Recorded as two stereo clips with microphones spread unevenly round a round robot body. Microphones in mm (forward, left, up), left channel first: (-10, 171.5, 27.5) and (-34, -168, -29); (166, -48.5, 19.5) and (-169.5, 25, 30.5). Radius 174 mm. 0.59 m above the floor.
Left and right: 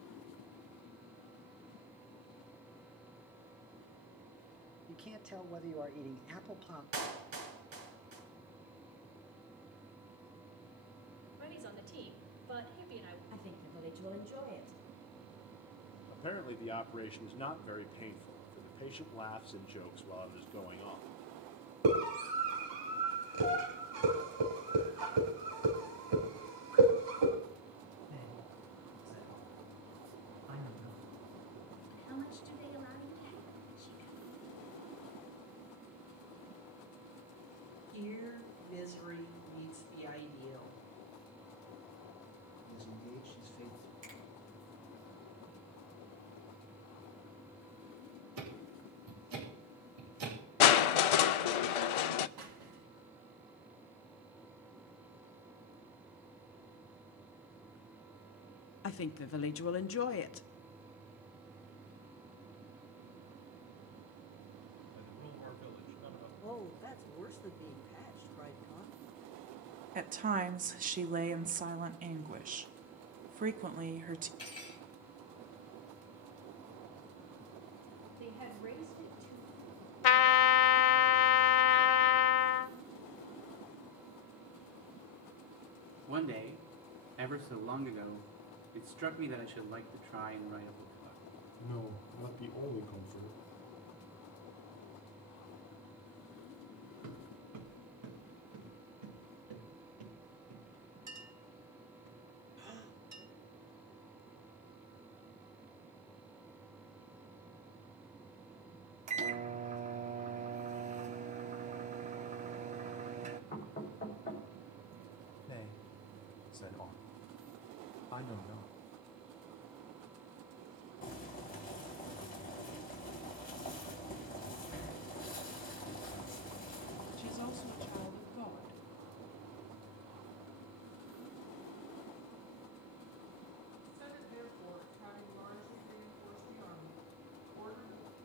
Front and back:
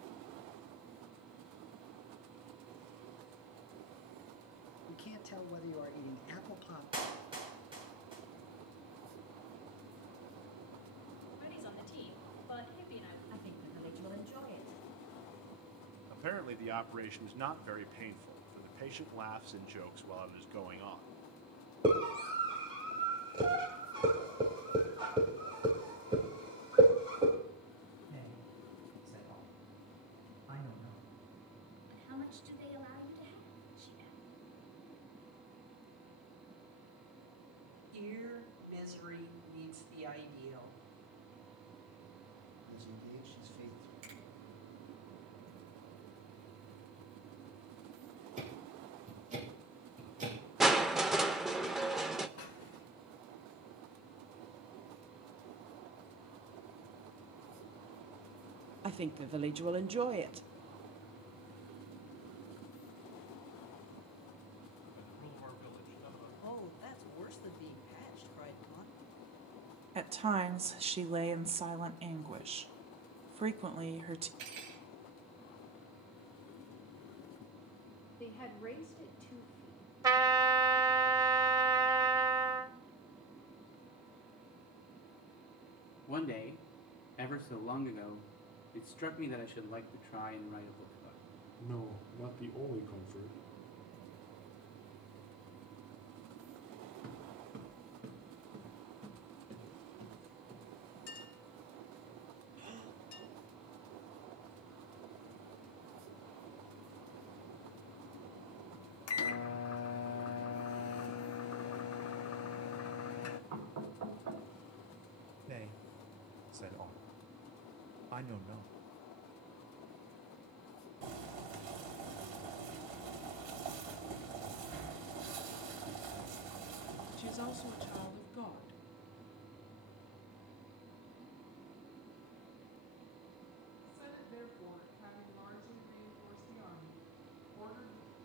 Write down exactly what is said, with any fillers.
You can't tell whether you are eating apple pop. Freddie's on the team, but Hippie and I, I think the village will enjoy it. Apparently the operation is not very painful, for the patient laughs and jokes while it is going on. How much do they allow you to have, Chica? Here, misery meets the ideal. He's engaged, he's faithful. I think the village will enjoy it. Oh, that's worse than being patched, cried Connie. At times, she lay in silent anguish. Frequently, her t They had raised it too. One day, ever so long ago, it struck me that I should like to try and write a book about it. No, not the only comfort. Nay, said On. I know not. She is also a child of God. The Senate, therefore, having largely reinforced the army, ordered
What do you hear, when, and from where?
4.9 s a man speaking: 20° right, 1.0 m
6.9 s a clap: 115° right, 7 m
11.4 s a woman speaking: 45° right, 3 m
13.3 s a woman speaking: 165° right, 9.5 m
16.1 s a man speaking: 165° left, 0.8 m
21.8 s a scream: 115° right, 4 m
28.1 s a man speaking: 115° right, 6 m
31.9 s a woman speaking: 140° left, 6 m
37.9 s a woman speaking: 160° left, 6.5 m
42.6 s a man speaking: 175° left, 7 m
44.0 s a finger snap: 165° right, 8 m
48.4 s ticking: 125° right, 7.5 m
50.6 s crushing: 80° left, 0.6 m
52.4 s a squeak: 60° right, 3 m
58.8 s a woman speaking: 110° left, 0.6 m
64.9 s a man speaking: 55° right, 3.5 m
66.4 s a woman speaking: 5° right, 1.1 m
70.0 s a woman speaking: 125° right, 0.8 m
74.4 s cutlery clinking: 160° left, 6.5 m
78.2 s a woman speaking: 95° right, 3 m
80.0 s a trumpet: 90° left, 0.6 m
86.1 s a man speaking: 70° right, 1.5 m
91.6 s a man speaking: 75° left, 1.7 m
97.0 s footsteps: 135° right, 3.5 m; by 102.1 s 115° right, 7.5 m
101.1 s a clink: 15° right, 3 m
102.6 s a gasp: 145° right, 1.3 m
109.1 s a microwave: 40° right, 0.6 m
113.5 s knocking: 150° left, 6 m
115.5 s a man speaking: 165° left, 0.7 m
121.0 s boiling: 155° left, 3 m
127.1 s a woman speaking: 15° left, 1.2 m
133.8 s a woman speaking: 110° right, 5.5 m